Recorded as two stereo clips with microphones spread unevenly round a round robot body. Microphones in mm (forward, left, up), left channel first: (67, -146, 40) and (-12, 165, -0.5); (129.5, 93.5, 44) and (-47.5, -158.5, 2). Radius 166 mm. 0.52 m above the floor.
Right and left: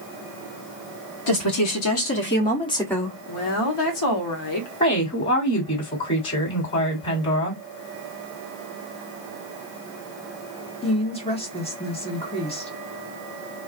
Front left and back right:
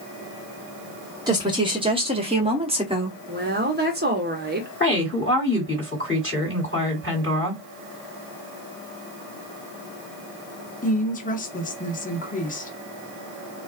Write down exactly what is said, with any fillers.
Just what you suggested a few moments ago. Well, that's all right. Pray, who are you, beautiful creature? Inquired Pandora. Ian's restlessness increased.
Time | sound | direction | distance
1.3 | a woman speaking | 60° right | 1.2 m
3.3 | a woman speaking | 80° right | 1.1 m
4.8 | a woman speaking | 5° right | 1.8 m
10.8 | a woman speaking | 5° right | 1.1 m